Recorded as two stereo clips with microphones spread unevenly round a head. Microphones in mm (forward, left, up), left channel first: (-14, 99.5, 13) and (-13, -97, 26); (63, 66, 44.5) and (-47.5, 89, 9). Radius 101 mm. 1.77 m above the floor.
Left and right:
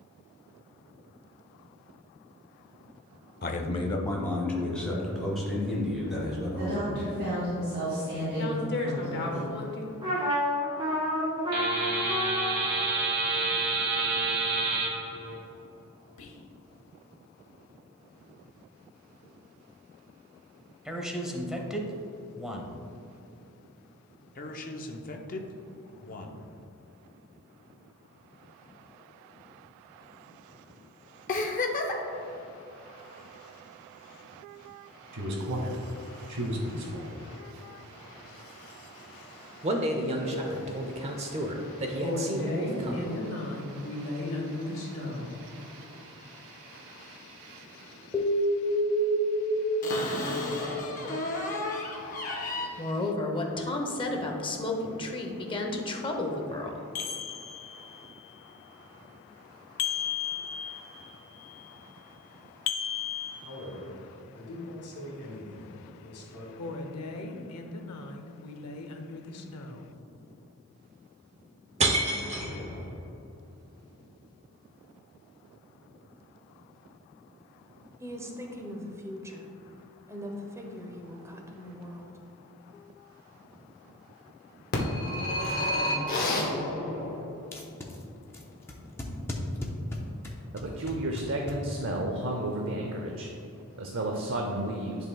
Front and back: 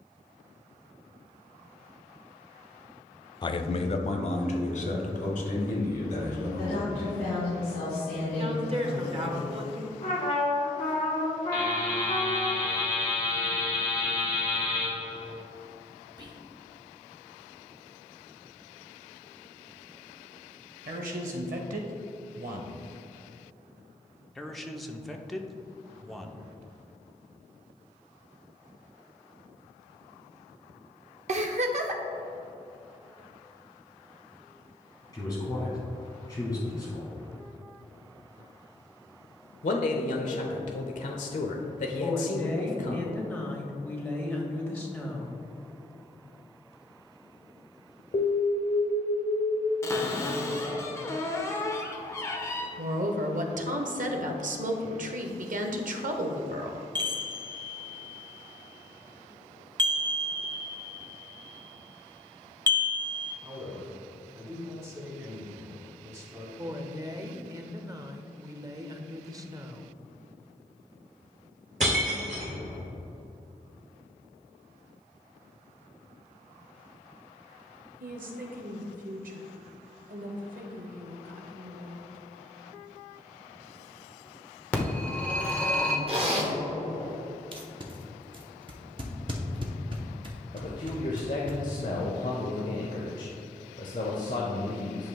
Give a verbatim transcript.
I have made up my mind to accept a post in India that has been The offered. doctor found himself standing. No, there is no doubt of looking. Parishes infected, one. Parishes infected, one. She was quiet. She was peaceful. One day the young shepherd told the Count Steward that he had seen a wolf come. In the night we lay under the snow. Moreover, what Tom said about the smoking tree began to trouble the girl. For a day and a night we lay under the snow. He is thinking of the future and of the figure he will cut in the world. A peculiar stagnant smell hung over the anchorage, the smell of sodden leaves.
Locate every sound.
3.4 s a man speaking: 45° left, 0.5 m; by 7.1 s 5° right, 4 m
6.6 s a woman speaking: 45° right, 2.5 m
8.4 s a woman speaking: 125° left, 1.2 m
10.0 s a trumpet: 30° right, 1.8 m
11.5 s a buzzer: 70° right, 1.0 m
16.2 s whispering: 110° left, 0.9 m
20.9 s a man speaking: straight behind, 1.0 m
24.4 s a man speaking: 55° left, 0.6 m
31.3 s a giggle: 140° left, 0.7 m
35.1 s a man speaking: 85° right, 1.7 m
39.6 s a man speaking: 30° right, 0.6 m
42.0 s a woman speaking: 60° left, 1.9 m
48.1 s an alarm: 15° left, 0.9 m
49.8 s a cupboard door: 40° left, 1.0 m
52.8 s a woman speaking: 160° left, 0.9 m
57.0 s a chime: 110° left, 0.7 m
63.4 s a man speaking: 100° left, 2.0 m
66.6 s a woman speaking: 100° left, 0.8 m
71.8 s breaking glass: 135° right, 1.3 m
78.0 s a woman speaking: 165° right, 1.0 m
84.7 s a phone ringing: 50° left, 1.2 m
86.1 s a zipper: 130° left, 1.4 m
87.5 s tape being pulled: 160° left, 0.7 m
90.5 s a man speaking: 60° right, 0.6 m